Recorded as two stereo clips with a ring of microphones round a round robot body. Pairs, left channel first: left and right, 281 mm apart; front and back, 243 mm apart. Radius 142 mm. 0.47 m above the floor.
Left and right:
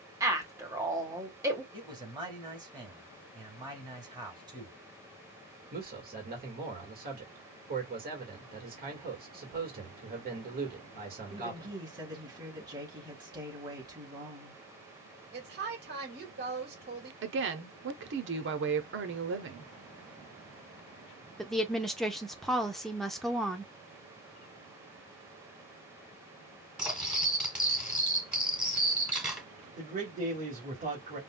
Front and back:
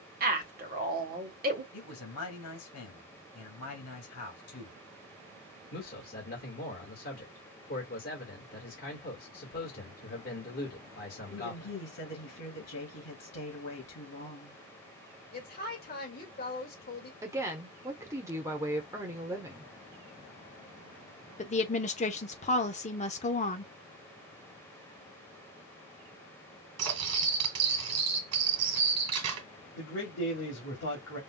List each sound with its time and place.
0.2 s a woman speaking: 165° right, 1.4 m
1.7 s a man speaking: 15° right, 2.5 m
5.7 s a man speaking: 40° right, 2 m
11.3 s a woman speaking: 15° right, 3.5 m
15.3 s a woman speaking: 45° right, 2.5 m
17.2 s a woman speaking: 105° right, 1.0 m
21.4 s a woman speaking: 5° left, 0.8 m
26.8 s cutlery clinking: 175° right, 1.5 m
29.8 s a man speaking: 30° right, 2.5 m